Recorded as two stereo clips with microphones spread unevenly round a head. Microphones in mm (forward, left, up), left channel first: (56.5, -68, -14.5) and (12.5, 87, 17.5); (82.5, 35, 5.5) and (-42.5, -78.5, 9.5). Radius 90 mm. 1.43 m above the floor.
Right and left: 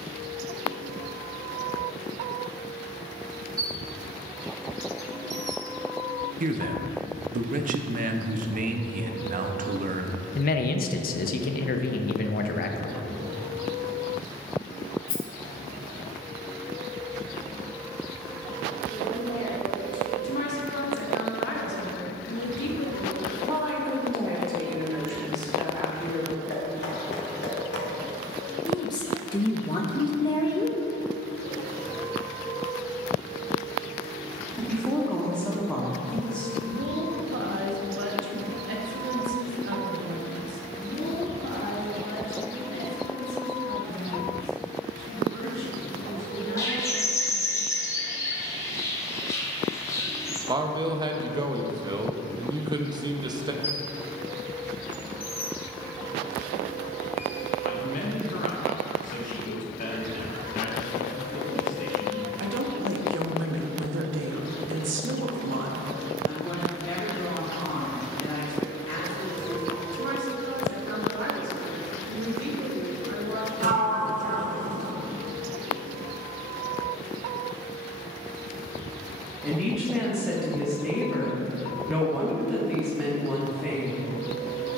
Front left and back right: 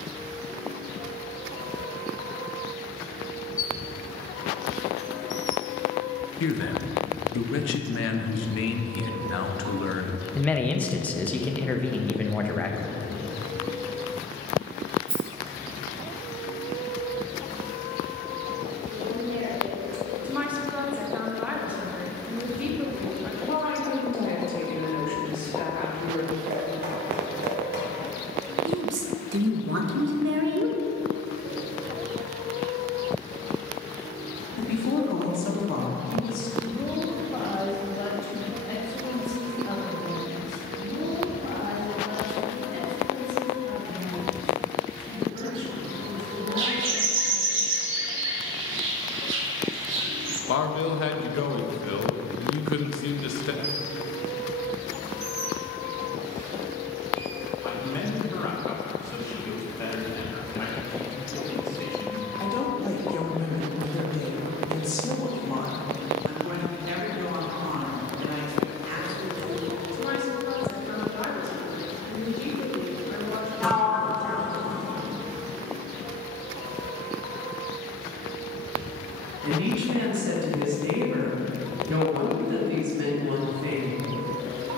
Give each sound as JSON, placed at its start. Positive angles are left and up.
{"t": 3.6, "sound": "a squeak", "azimuth_deg": 100, "distance_m": 0.8}
{"t": 6.4, "sound": "a man speaking", "azimuth_deg": 65, "distance_m": 0.7}
{"t": 10.3, "sound": "a man speaking", "azimuth_deg": -40, "distance_m": 0.6}
{"t": 15.1, "sound": "a rattle", "azimuth_deg": -80, "distance_m": 2.0}
{"t": 18.9, "sound": "a woman speaking", "azimuth_deg": -140, "distance_m": 2.0}
{"t": 20.2, "sound": "a woman speaking", "azimuth_deg": -55, "distance_m": 1.5}
{"t": 23.4, "sound": "a woman speaking", "azimuth_deg": 35, "distance_m": 1.6}
{"t": 26.5, "sound": "knocking", "azimuth_deg": -110, "distance_m": 1.6}
{"t": 28.6, "sound": "a woman speaking", "azimuth_deg": -145, "distance_m": 0.8}
{"t": 34.6, "sound": "a woman speaking", "azimuth_deg": 10, "distance_m": 1.0}
{"t": 36.6, "sound": "a woman speaking", "azimuth_deg": 115, "distance_m": 1.1}
{"t": 40.8, "sound": "a woman speaking", "azimuth_deg": -90, "distance_m": 2.5}
{"t": 46.6, "sound": "a bird", "azimuth_deg": -145, "distance_m": 0.8}
{"t": 50.5, "sound": "a man speaking", "azimuth_deg": 45, "distance_m": 0.7}
{"t": 53.6, "sound": "a squeak", "azimuth_deg": -160, "distance_m": 1.6}
{"t": 57.6, "sound": "a man speaking", "azimuth_deg": -30, "distance_m": 1.0}
{"t": 62.4, "sound": "a woman speaking", "azimuth_deg": 115, "distance_m": 1.0}
{"t": 66.3, "sound": "a woman speaking", "azimuth_deg": -140, "distance_m": 1.7}
{"t": 69.9, "sound": "a woman speaking", "azimuth_deg": 100, "distance_m": 1.6}
{"t": 73.6, "sound": "a sliding door", "azimuth_deg": 130, "distance_m": 0.6}
{"t": 79.4, "sound": "a woman speaking", "azimuth_deg": -170, "distance_m": 1.5}